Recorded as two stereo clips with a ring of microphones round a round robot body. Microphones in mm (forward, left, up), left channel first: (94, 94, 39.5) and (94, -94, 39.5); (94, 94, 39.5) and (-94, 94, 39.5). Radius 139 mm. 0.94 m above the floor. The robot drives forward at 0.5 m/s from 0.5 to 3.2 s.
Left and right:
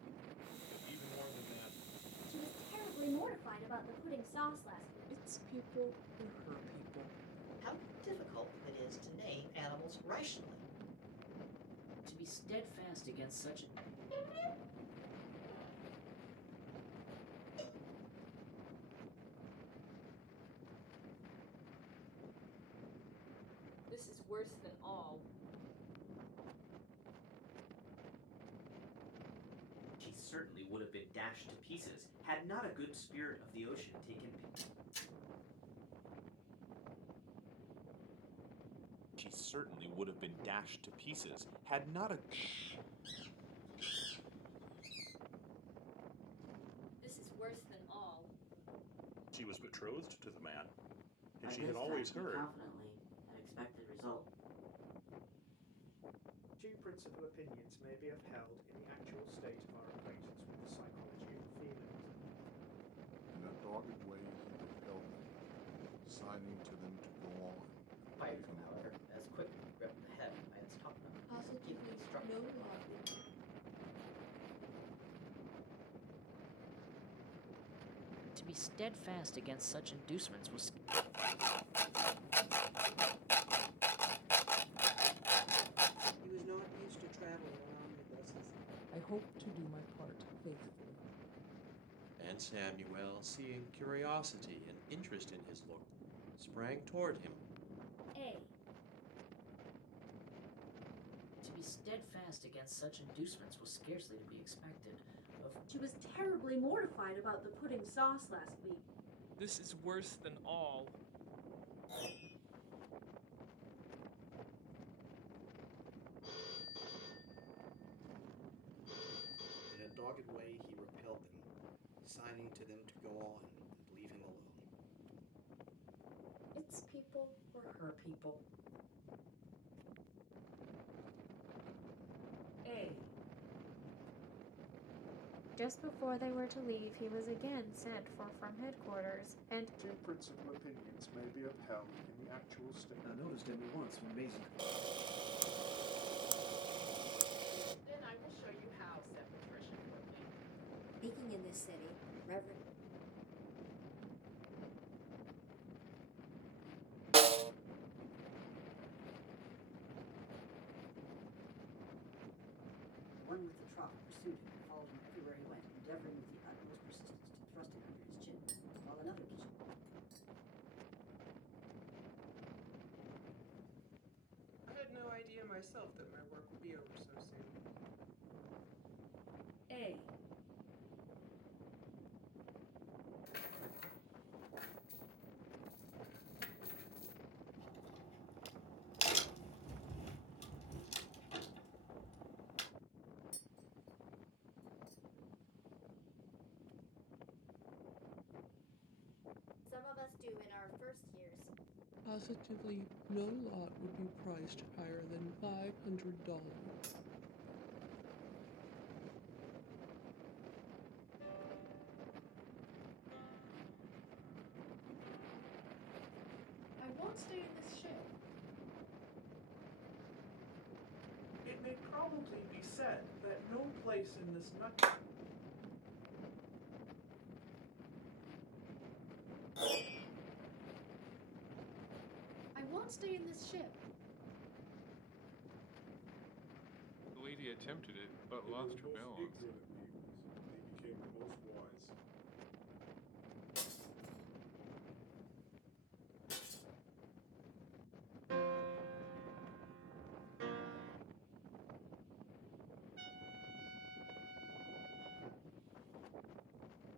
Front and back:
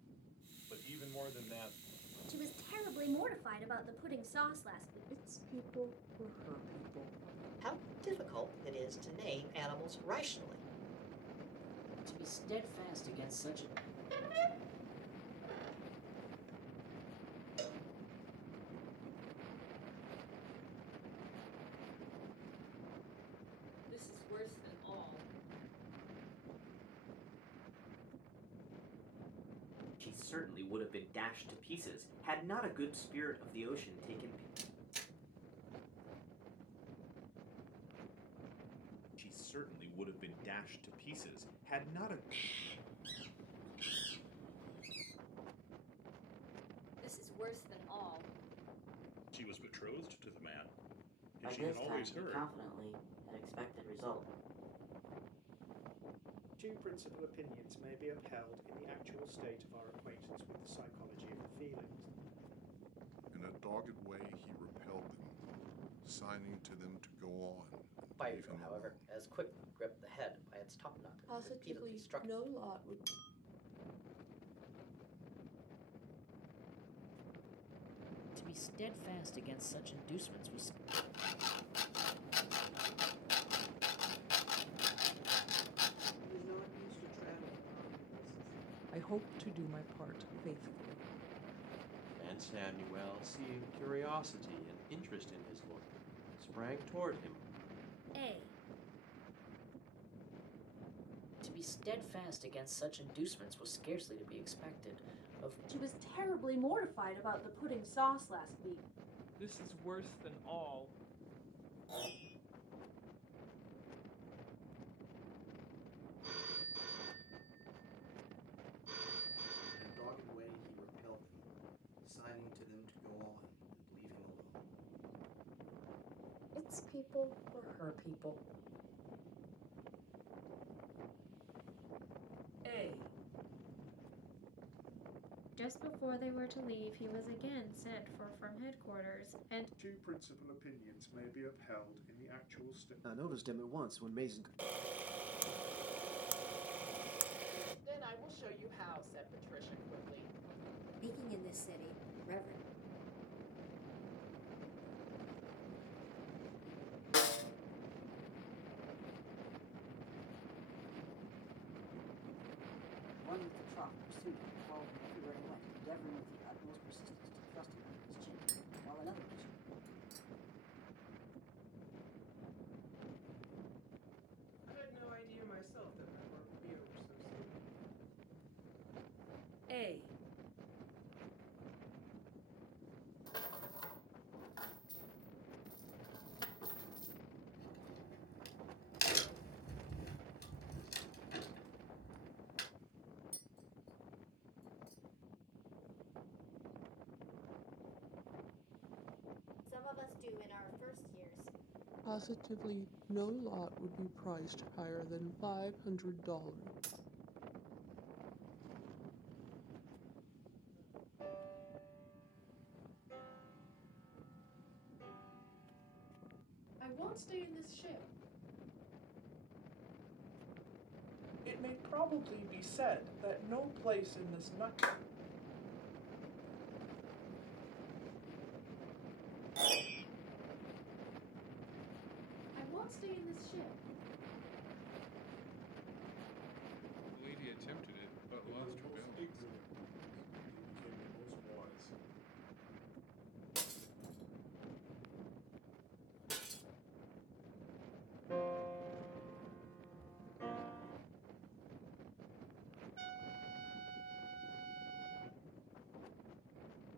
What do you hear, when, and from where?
0.7 s a man speaking: 75° left, 4.5 m; by 2.2 s 85° left, 4.5 m
2.3 s a woman speaking: 145° left, 1.8 m; by 5.0 s 155° left, 2 m
5.1 s a woman speaking: 105° right, 1.3 m
7.6 s a man speaking: 90° left, 4 m
12.1 s a man speaking: 70° left, 7.5 m
13.8 s a squeak: 155° left, 0.9 m
17.6 s a cowbell: 155° left, 0.9 m
23.9 s a woman speaking: 20° left, 3 m
30.0 s a man speaking: 80° left, 2.5 m
34.6 s a camera shutter: 95° left, 8 m
39.2 s a man speaking: 35° right, 1.0 m
42.3 s a bird: 80° left, 5.5 m
47.0 s a woman speaking: 75° left, 3 m
49.3 s a man speaking: 20° left, 1.8 m
51.4 s a man speaking: 105° left, 4.5 m
56.6 s a man speaking: 135° left, 3 m
63.3 s a man speaking: 160° right, 0.7 m
68.2 s a man speaking: 90° left, 4.5 m
71.3 s a woman speaking: 105° left, 3.5 m
73.1 s a bell: 75° left, 2.5 m
78.4 s a man speaking: 5° right, 0.7 m
80.9 s an alarm clock: 10° left, 0.6 m
86.2 s a woman speaking: 40° right, 3 m
88.9 s a woman speaking: 100° left, 0.7 m
92.2 s a man speaking: 95° right, 1.2 m
98.2 s a woman speaking: 155° left, 1.4 m
101.4 s a man speaking: 90° left, 5 m
105.7 s a woman speaking: 70° left, 7 m
109.4 s a woman speaking: 85° right, 0.7 m
111.9 s a piano: 65° left, 5.5 m
116.2 s a phone ringing: 100° left, 6.5 m
119.7 s a man speaking: 50° right, 3 m
126.5 s a woman speaking: 75° left, 5 m
132.7 s a woman speaking: 155° left, 2.5 m
135.6 s a woman speaking: 15° left, 1.7 m
139.8 s a man speaking: 20° left, 2 m
143.0 s a man speaking: 115° left, 1.0 m
144.6 s a camera shutter: 110° right, 0.5 m
147.8 s a woman speaking: 110° left, 3.5 m
151.0 s a woman speaking: 45° left, 2 m
157.1 s a snare drum: 30° right, 0.8 m
163.2 s a man speaking: 70° left, 7 m
168.5 s tapping: 160° right, 0.6 m
174.7 s a woman speaking: 55° right, 3 m
179.7 s a woman speaking: 145° left, 1.7 m
183.3 s a rattle: 65° left, 0.8 m
187.6 s a crack: 35° left, 4 m
193.3 s tapping: 60° left, 5.5 m
199.7 s a woman speaking: 50° left, 4 m
202.1 s a woman speaking: 70° left, 0.7 m
206.8 s a dropped coin: 150° right, 1.8 m
211.2 s a piano: 75° left, 7 m
216.8 s a woman speaking: 45° left, 5 m
221.4 s a woman speaking: 115° left, 4 m
224.8 s a clap: 35° right, 1.3 m
229.6 s a piano: 135° left, 2.5 m
232.6 s a woman speaking: 50° right, 2.5 m
237.2 s a man speaking: 10° left, 1.1 m
238.4 s a man speaking: 65° left, 6 m
243.6 s breaking glass: 90° left, 5.5 m
248.3 s a piano: 80° right, 1.1 m
250.0 s a splash: 105° left, 4 m
253.0 s a trumpet: 140° right, 2.5 m